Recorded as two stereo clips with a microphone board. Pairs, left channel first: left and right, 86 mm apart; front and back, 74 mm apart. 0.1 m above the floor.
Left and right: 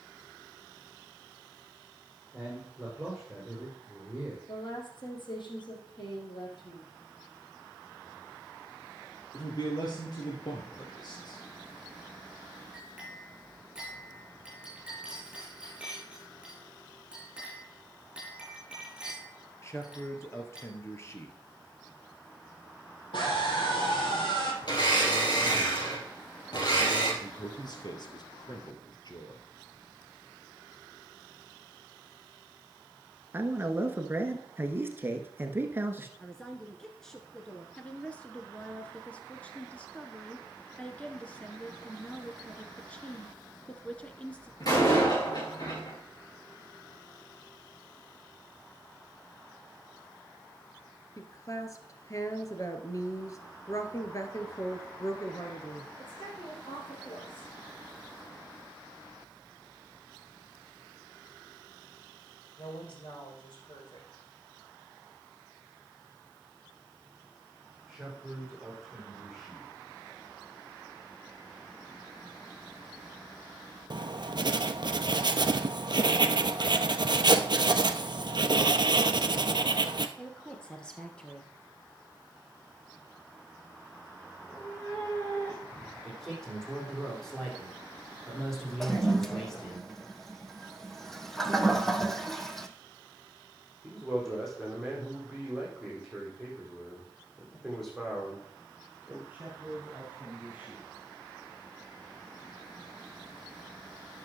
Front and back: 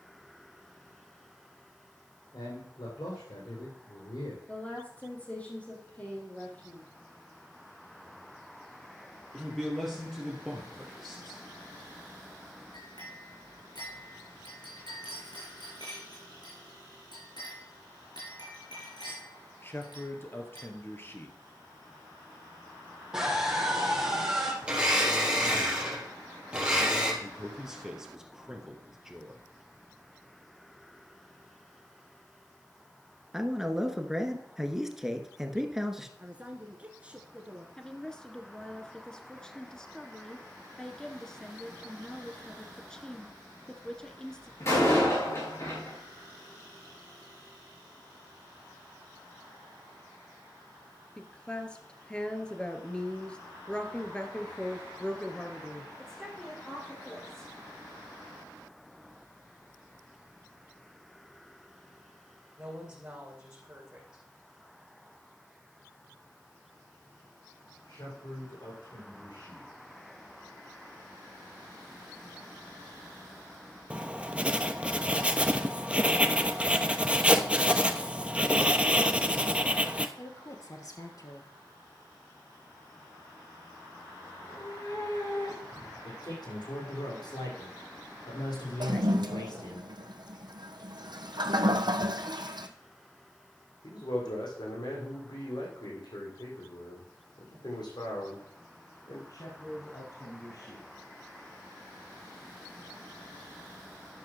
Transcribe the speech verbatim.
And la cloche, we're here. The last sensations of pain left me. It will be a lesson to the body. Shepherd of tender sheep. And Koki's face was crinkled with joy. I want a loaf of bread, a yeast cake, and three pounds of... I resigned and Kit shook the door. Having rested a while after this fortunate discovery, I again descended and now recovered the chain, with which I instantly... He clasped hands about knees, rocking back and forth broken-heartedly. Expecting an awful course. No one's knowledge is perfect. Shepherd of tender sheep. They were quite satisfactory. It kicked him toward the rope slightly, but most of the energy was wasted. He was well dressed and a man who would be likely to carry papers with him. Everything was found. The shepherd of tender sheep.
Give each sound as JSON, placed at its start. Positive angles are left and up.
{"t": 2.3, "sound": "a man speaking", "azimuth_deg": -5, "distance_m": 4.0}
{"t": 4.5, "sound": "a woman speaking", "azimuth_deg": 70, "distance_m": 3.5}
{"t": 9.3, "sound": "a man speaking", "azimuth_deg": 85, "distance_m": 2.0}
{"t": 12.7, "sound": "a clink", "azimuth_deg": -10, "distance_m": 6.0}
{"t": 19.6, "sound": "a man speaking", "azimuth_deg": 45, "distance_m": 1.8}
{"t": 23.1, "sound": "a scream", "azimuth_deg": 95, "distance_m": 4.0}
{"t": 24.6, "sound": "a blender", "azimuth_deg": 105, "distance_m": 3.5}
{"t": 27.2, "sound": "a man speaking", "azimuth_deg": 100, "distance_m": 2.0}
{"t": 33.3, "sound": "a man speaking", "azimuth_deg": -100, "distance_m": 1.1}
{"t": 36.2, "sound": "a woman speaking", "azimuth_deg": 155, "distance_m": 1.1}
{"t": 37.8, "sound": "a woman speaking", "azimuth_deg": 60, "distance_m": 1.1}
{"t": 44.6, "sound": "a door slam", "azimuth_deg": 45, "distance_m": 5.5}
{"t": 51.2, "sound": "a woman speaking", "azimuth_deg": 70, "distance_m": 1.4}
{"t": 56.0, "sound": "a woman speaking", "azimuth_deg": 75, "distance_m": 3.0}
{"t": 62.6, "sound": "a woman speaking", "azimuth_deg": 105, "distance_m": 4.5}
{"t": 67.9, "sound": "a man speaking", "azimuth_deg": 0, "distance_m": 6.0}
{"t": 73.9, "sound": "writing", "azimuth_deg": -105, "distance_m": 0.8}
{"t": 80.2, "sound": "a woman speaking", "azimuth_deg": 15, "distance_m": 1.8}
{"t": 84.3, "sound": "a cat meowing", "azimuth_deg": 30, "distance_m": 6.0}
{"t": 86.0, "sound": "a man speaking", "azimuth_deg": 5, "distance_m": 6.0}
{"t": 88.8, "sound": "a toilet flushing", "azimuth_deg": 175, "distance_m": 1.0}
{"t": 93.8, "sound": "a man speaking", "azimuth_deg": 0, "distance_m": 5.0}
{"t": 99.3, "sound": "a man speaking", "azimuth_deg": -25, "distance_m": 3.0}